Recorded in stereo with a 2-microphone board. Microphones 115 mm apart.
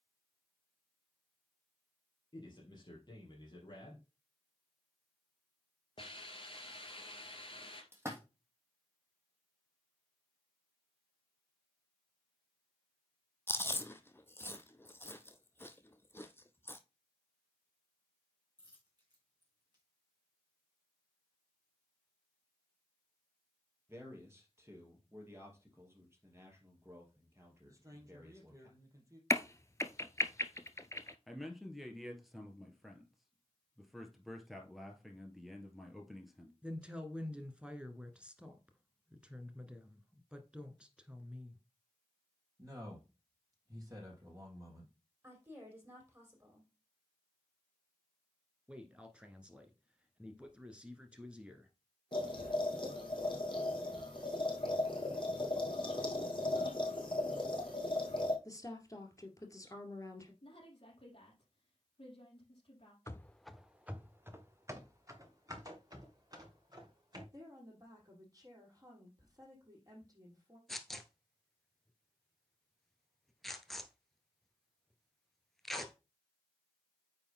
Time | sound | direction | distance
2.3 | a man speaking | 40° left (ahead or behind) | 3 m
6.0 | a hiss | 50° left (ahead or behind) | 2.5 m
7.9 | a splash | 20° right (ahead or behind) | 3 m
13.5 | chewing | 20° left (ahead or behind) | 0.7 m
18.6 | a dropped coin | 35° right (ahead or behind) | 2.5 m
23.9 | a man speaking | 20° right (ahead or behind) | 3 m
27.7 | a man speaking | 30° right (ahead or behind) | 3 m
29.3 | a crack | 25° left (ahead or behind) | 0.7 m
31.3 | a man speaking | centre (ahead or behind) | 1.7 m
36.6 | a woman speaking | 10° right (ahead or behind) | 1.3 m
42.6 | a man speaking | 30° right (ahead or behind) | 4 m
45.2 | a woman speaking | 20° right (ahead or behind) | 4.5 m
48.7 | a man speaking | 10° right (ahead or behind) | 1.3 m
52.1 | boiling | 45° left (ahead or behind) | 3.5 m
58.5 | a woman speaking | 30° left (ahead or behind) | 2 m
60.4 | a woman speaking | 50° left (ahead or behind) | 4.5 m
63.1 | running footsteps | 25° left (ahead or behind) | 0.6 m
67.3 | a woman speaking | 30° right (ahead or behind) | 4.5 m
70.7 | tearing paper | centre (ahead or behind) | 1.1 m